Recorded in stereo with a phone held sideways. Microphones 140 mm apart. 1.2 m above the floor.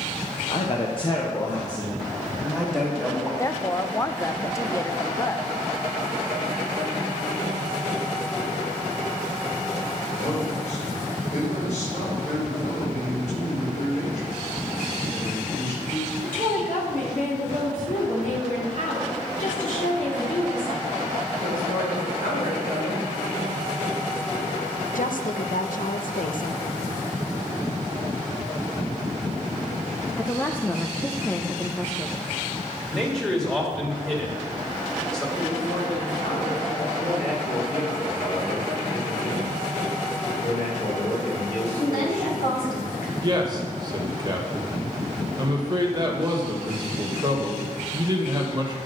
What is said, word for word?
I've had a terrible accident, and I don't know what. Therefore, one gun had deviated from blood. Oh, it was started going into the religion. Well, the government ran the road through when they were in power, just to show they were doing something. It was more than the government done. Just look at that child's face. At the last moment, his plans have been frustrated. Nature is often hidden. Something more than one actual gift. One actual work and gift. And then he had Boston. Yes, said the captain. I'm afraid that was the principal trouble. You didn't have much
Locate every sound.
0.5 s a man speaking: 45° left (ahead or behind), 0.8 m; by 3.3 s 10° left (ahead or behind), 2 m
3.4 s a woman speaking: 20° left (ahead or behind), 0.5 m
10.2 s a man speaking: 60° left (ahead or behind), 4.5 m
16.2 s a woman speaking: 80° left, 3.5 m
21.4 s a woman speaking: 85° left, 5 m
24.9 s a woman speaking: 75° left (ahead or behind), 0.7 m
30.2 s a woman speaking: 10° left (ahead or behind), 0.5 m
32.9 s a man speaking: 5° left (ahead or behind), 2.5 m
35.4 s a woman speaking: 50° left (ahead or behind), 3.5 m
37.0 s a man speaking: 55° left (ahead or behind), 3 m
41.8 s a woman speaking: 90° left, 3 m
43.2 s a man speaking: 30° right (ahead or behind), 1.7 m